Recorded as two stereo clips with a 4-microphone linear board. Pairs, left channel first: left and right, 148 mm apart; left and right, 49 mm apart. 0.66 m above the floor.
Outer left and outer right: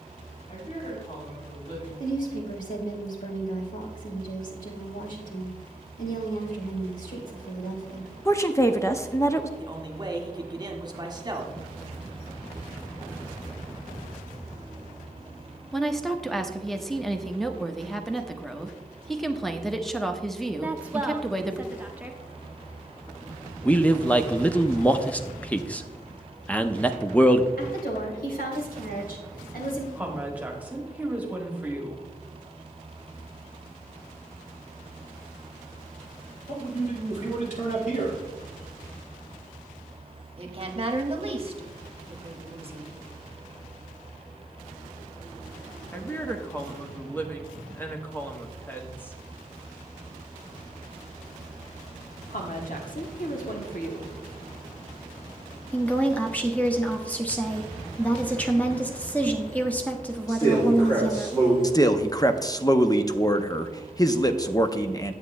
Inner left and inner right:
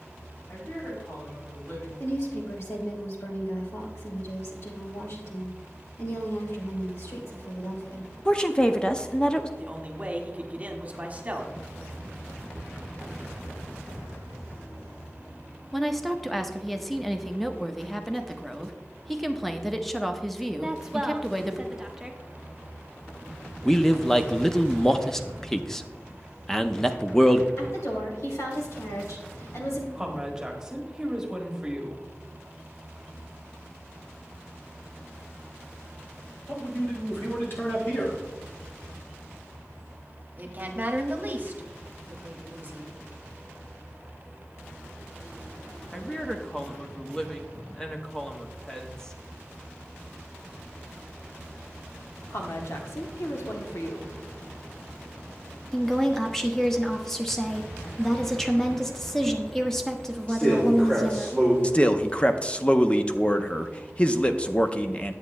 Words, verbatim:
The newspaper said Meg was burning by a fox in the days of General Washington and yelling after him in the streets of Philadelphia. Fortune favored us in that it was the only way he could get in was by stealth. When I stopped to ask if he had seen anything noteworthy happen at the Grove, he complained that it shut off his view That's and well, kept away the... said the doctor. We live like little modest pigs and let the world... At the door, he found his carriage and was... Comrade Jackson, here is one for you. What would you do if you were to turn up here? It can't matter in the least. I reared a column of the living and a column of heads. Comrade Jackson, here was one for you. In going up, she hears an officer say, "That is a tremendous decision, irrespective of whether Still, a woman's younger." Still, he crept slowly toward her, his lips working and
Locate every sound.
0.5 s a woman speaking: 60° left (ahead or behind), 4 m
2.0 s a woman speaking: 60° left (ahead or behind), 3 m
8.2 s a woman speaking: 20° left (ahead or behind), 0.5 m
9.6 s a man speaking: 30° right (ahead or behind), 1.3 m
15.7 s a woman speaking: centre (ahead or behind), 0.8 m
20.6 s a woman speaking: 10° right (ahead or behind), 1.2 m
23.6 s a man speaking: 10° left (ahead or behind), 0.5 m
27.6 s a woman speaking: 75° left (ahead or behind), 2.5 m
29.9 s a woman speaking: 10° right (ahead or behind), 1.7 m
36.5 s a man speaking: 55° left (ahead or behind), 3.5 m
40.4 s a woman speaking: 40° right (ahead or behind), 1.2 m
45.9 s a woman speaking: 15° left (ahead or behind), 1.0 m
52.3 s a woman speaking: 65° left (ahead or behind), 1.4 m
55.7 s a woman speaking: 10° left (ahead or behind), 1.1 m
60.3 s a man speaking: 25° left (ahead or behind), 2 m
61.6 s a man speaking: 25° left (ahead or behind), 0.5 m